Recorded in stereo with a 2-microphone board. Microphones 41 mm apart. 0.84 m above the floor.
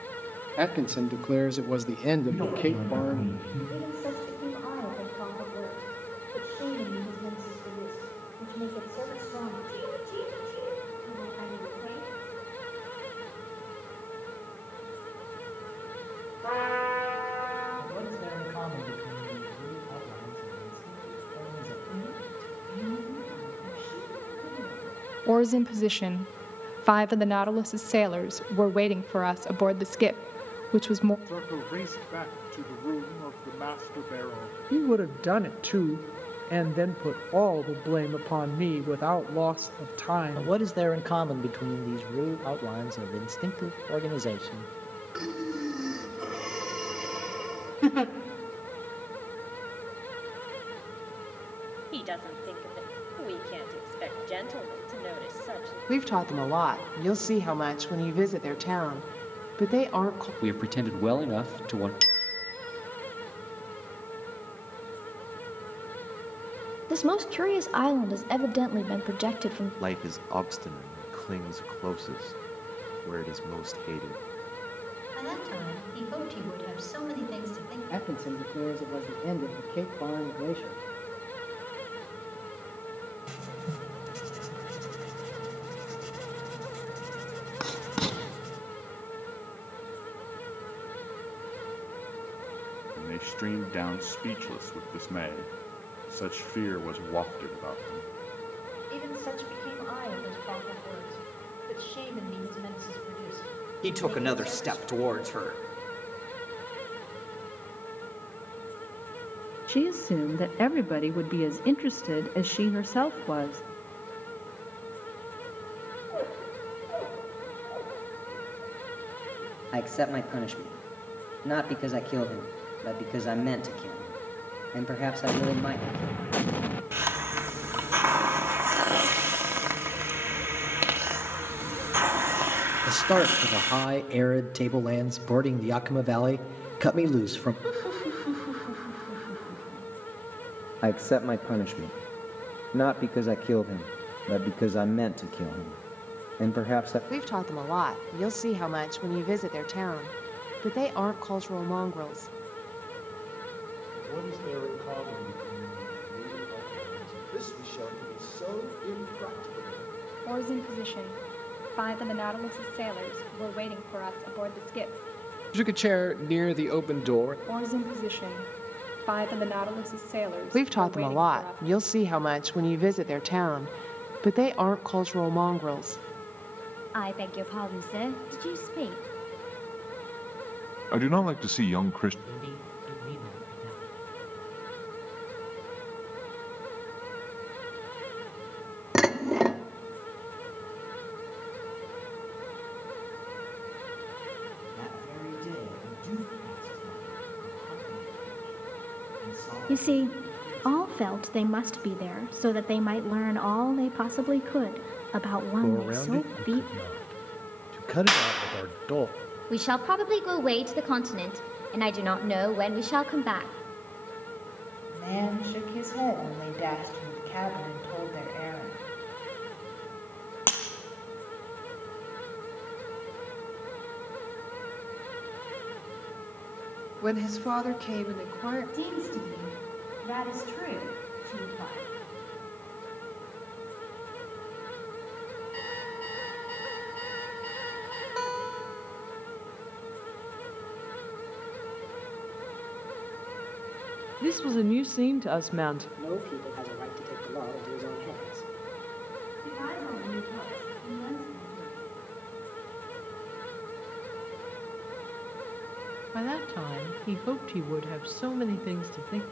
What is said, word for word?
Atkinson declares it was the end of the Kate Barn. Even says the keen eye had been found at work, but shame in his nemesis for this, which make it so strong to it. You want any of the cake? What is there in common between the three outlines of Winston, Holmes, and Eve? Moving out of sheep criminal. Oars in position. Five of the Nautilus's sailors were waiting for us aboard the skiff, which was more... Zarko raced back to the room of the master barrel. He would have done it too, and then put all the blame upon me without loss of time. But what is there in common between these rude outlines of instinctive organization? He doesn't think of it. We can't expect gentlemen to notice such... We've taught them a lot. You'll see how much when you visit their town. But they aren't... We have pretended well enough to want... This most curious island has evidently been projected from... Life is obstinate and clings closest, where it is most hated. By that time, he hoped he would have so many things to think... Atkinson declares it was the end of the Kate Barn Glacier. And they streamed down speechless with dismay. Such fear was wafted about them. Even such became I at those fraught words, but shame in me his menaces produced. He took another step towards her. She assumed that everybody would be as interested as she herself was. I accept my punishment, not because I killed him, but because I meant to kill him. And perhaps I really might have killed him. The start of the high, arid tablelands bordering the Yakima Valley cut me loose from... I accept my punishment, not because I killed him, but because I meant to kill him. And perhaps I... We've taught them a lot. You'll see how much when you visit their town. But they aren't cultural mongrels. What is there in common between these rude outlines? This was shown to be so impracticable. Oars in position. Five of the Nautilus's sailors were waiting for us aboard the skiff. He took a chair near the open door. Oars in position. Five of the Nautilus's sailors. We've taught them a lot. You'll see how much when you visit their town. But they aren't cultural mongrels. I beg your pardon, sir. Did you speak? I do not like to see young Christians. Indeed, it need not be doubted. You see, all felt they must be there so that they might learn all they possibly could about one they so beat. Not. To cut it out with our dull. We shall probably go away to the continent, and I do not know when we shall come back. The man shook his head when they dashed into the cabin and told their errand. When his father came and inquired... Seems to me that is true, she replied. This was a new scene to us, Mount. No pupil has a right to take the law into his own hands. He buys all the new books and lends them to me. By that time, he hoped he would have so many things to think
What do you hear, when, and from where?
0.6 s a man speaking: 40° right (ahead or behind), 1.4 m; by 3.3 s 65° left (ahead or behind), 1.2 m
2.3 s a man speaking: 75° left (ahead or behind), 6.5 m
3.7 s a woman speaking: 80° left, 3.5 m
9.7 s a woman speaking: 85° left, 5.5 m
16.4 s a trumpet: 75° left (ahead or behind), 10 m
17.8 s a man speaking: 60° left (ahead or behind), 5.5 m
21.9 s a woman speaking: 45° left (ahead or behind), 9 m
25.3 s a woman speaking: 5° right (ahead or behind), 0.6 m
31.3 s a man speaking: 70° left (ahead or behind), 1.4 m
34.7 s a woman speaking: 45° right (ahead or behind), 0.6 m
40.4 s a man speaking: 10° right (ahead or behind), 0.7 m
45.1 s breathing: 10° right (ahead or behind), 2.5 m
47.8 s a giggle: 25° left (ahead or behind), 1.3 m
51.9 s a woman speaking: 5° right (ahead or behind), 1.8 m
55.9 s a woman speaking: 15° left (ahead or behind), 1.1 m
60.4 s a man speaking: 5° left (ahead or behind), 1.4 m
62.0 s a bicycle bell: 20° left (ahead or behind), 2 m
66.9 s a woman speaking: 25° right (ahead or behind), 1.1 m
69.8 s a man speaking: 10° right (ahead or behind), 0.7 m
75.2 s a woman speaking: 15° left (ahead or behind), 6.5 m
77.9 s a man speaking: 45° left (ahead or behind), 1.3 m
83.3 s writing: 20° right (ahead or behind), 2.0 m
87.6 s writing: 15° left (ahead or behind), 3 m
93.0 s a man speaking: 70° left (ahead or behind), 1.1 m
98.9 s a woman speaking: 40° left (ahead or behind), 4 m
103.8 s a man speaking: 5° right (ahead or behind), 2 m
109.7 s a woman speaking: 55° left (ahead or behind), 0.8 m
116.1 s a squeak: 50° left (ahead or behind), 4 m
119.7 s a man speaking: 25° left (ahead or behind), 1.7 m
125.3 s an explosion: 45° left (ahead or behind), 0.7 m
126.9 s a hiss: 85° right, 0.8 m
132.9 s a man speaking: 10° right (ahead or behind), 1.1 m
137.6 s laughter: centre (ahead or behind), 4.5 m
140.8 s a man speaking: 55° left (ahead or behind), 0.7 m
147.1 s a woman speaking: 10° left (ahead or behind), 0.5 m
153.9 s a man speaking: 15° right (ahead or behind), 4.5 m
157.3 s a man speaking: 35° left (ahead or behind), 4 m
160.2 s a woman speaking: 40° left (ahead or behind), 1.3 m
165.5 s a man speaking: centre (ahead or behind), 0.6 m
167.5 s a woman speaking: 60° right (ahead or behind), 1.5 m
170.5 s a woman speaking: 25° right (ahead or behind), 0.5 m
176.9 s a woman speaking: 40° left (ahead or behind), 1.0 m
180.9 s a man speaking: 30° left (ahead or behind), 0.5 m
182.2 s a man speaking: 20° right (ahead or behind), 2.5 m
188.9 s dishes clattering: 10° right (ahead or behind), 0.7 m
194.8 s a man speaking: 45° left (ahead or behind), 7.5 m
199.7 s a woman speaking: 40° right (ahead or behind), 0.9 m
205.6 s a man speaking: 20° left (ahead or behind), 0.5 m
208.1 s a clap: centre (ahead or behind), 0.8 m
209.5 s a woman speaking: 20° right (ahead or behind), 1.3 m
214.9 s a woman speaking: 70° left (ahead or behind), 4.5 m
220.5 s breaking glass: 60° left (ahead or behind), 3.5 m
227.0 s a woman speaking: centre (ahead or behind), 1.8 m
228.7 s a woman speaking: 65° left (ahead or behind), 5 m
235.5 s an alarm clock: 40° left (ahead or behind), 7.5 m
238.2 s a guitar: 10° right (ahead or behind), 2.5 m
244.2 s a woman speaking: 35° right (ahead or behind), 0.5 m
246.0 s a man speaking: 15° right (ahead or behind), 1.7 m
249.4 s a woman speaking: 60° left (ahead or behind), 7 m
256.1 s a woman speaking: 35° right (ahead or behind), 1.0 m